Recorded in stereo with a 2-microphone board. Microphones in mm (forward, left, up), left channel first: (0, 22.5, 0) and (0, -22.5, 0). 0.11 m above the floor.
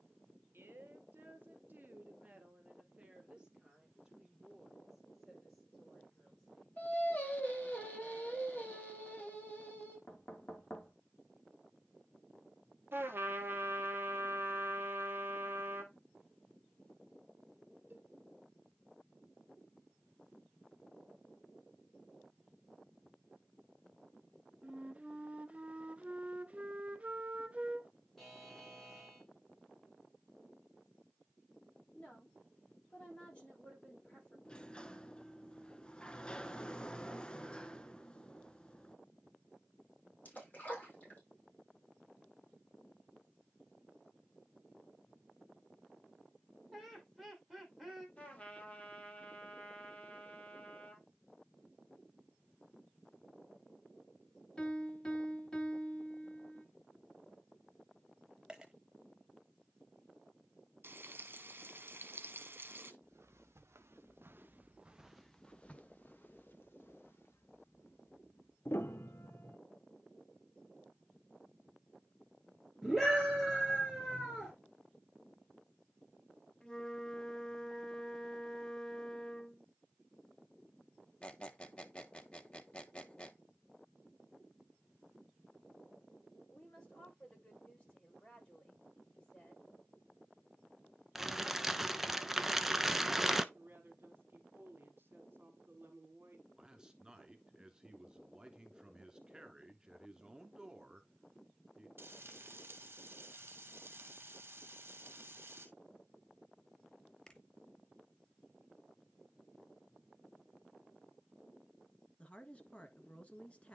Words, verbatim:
"It doesn't do to meddle in an affair of this kind between boys," said Missus Dorrit Grimsly. No, but I imagine it would have been preferable. "We must offer the good news to him gradually," he said. The rather dusky foliage sets off the lemon white. Last night, as he was alighting from his carriage at his own door, he... The hardest part of Rosalie's task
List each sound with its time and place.
0.5 s a woman speaking: 55° right (ahead or behind), 2.5 m; by 6.7 s 5° left (ahead or behind), 4 m
6.8 s singing: 35° left (ahead or behind), 3.5 m
10.1 s knocking: 50° left (ahead or behind), 1.8 m
12.9 s a trumpet: 55° right (ahead or behind), 1.4 m
17.9 s a cowbell: 45° right (ahead or behind), 1.8 m
24.6 s a flute: 30° right (ahead or behind), 0.6 m
28.2 s a buzzer: 5° left (ahead or behind), 1.9 m
31.9 s a woman speaking: 30° left (ahead or behind), 6 m
34.5 s a sliding door: 20° left (ahead or behind), 0.5 m
40.2 s a splash: 35° left (ahead or behind), 5 m
46.7 s laughter: 5° left (ahead or behind), 3.5 m
48.2 s a trumpet: 25° left (ahead or behind), 2 m
54.6 s a piano: 20° left (ahead or behind), 1.5 m
58.5 s a dropped coin: 15° right (ahead or behind), 0.9 m
60.8 s frying: 55° right (ahead or behind), 1.4 m
63.0 s footsteps: 85° right, 1.7 m; by 68.5 s 60° left (ahead or behind), 3 m
68.7 s a piano: 60° left (ahead or behind), 0.6 m
72.8 s a scream: 5° left (ahead or behind), 2 m
76.6 s a flute: 15° left (ahead or behind), 0.7 m
81.2 s a squeak: 25° left (ahead or behind), 0.8 m
86.5 s a woman speaking: 25° left (ahead or behind), 7 m
91.2 s crumpling: 5° right (ahead or behind), 0.5 m
93.5 s a woman speaking: 55° right (ahead or behind), 2.5 m
96.6 s a man speaking: 15° right (ahead or behind), 1.1 m
102.0 s frying: 55° right (ahead or behind), 2 m
107.3 s a finger snap: 20° left (ahead or behind), 2 m
112.2 s a woman speaking: 30° left (ahead or behind), 1.2 m